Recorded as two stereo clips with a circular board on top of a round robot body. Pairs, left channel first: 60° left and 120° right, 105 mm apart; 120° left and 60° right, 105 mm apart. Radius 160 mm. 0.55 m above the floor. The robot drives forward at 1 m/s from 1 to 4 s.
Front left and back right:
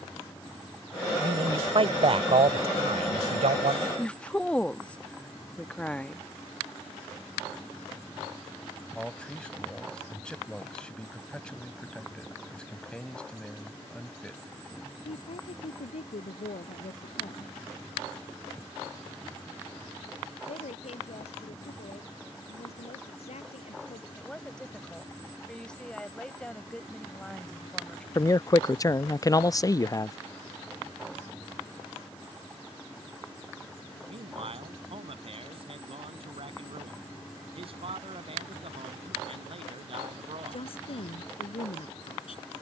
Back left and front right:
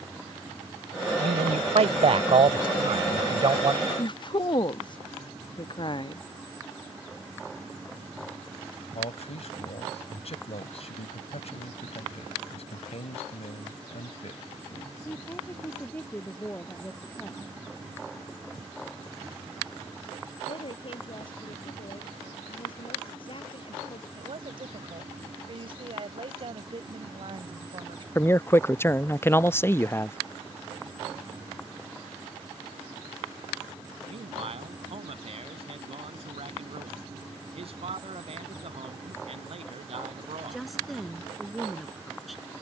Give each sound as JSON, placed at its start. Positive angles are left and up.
{"t": 1.2, "sound": "a man speaking", "azimuth_deg": -75}
{"t": 4.0, "sound": "a woman speaking", "azimuth_deg": 135}
{"t": 8.9, "sound": "a man speaking", "azimuth_deg": 140}
{"t": 15.1, "sound": "a woman speaking", "azimuth_deg": 45}
{"t": 20.4, "sound": "a woman speaking", "azimuth_deg": 80}
{"t": 24.1, "sound": "a woman speaking", "azimuth_deg": -25}
{"t": 28.1, "sound": "a man speaking", "azimuth_deg": 70}
{"t": 34.1, "sound": "a man speaking", "azimuth_deg": -90}
{"t": 40.5, "sound": "a woman speaking", "azimuth_deg": 30}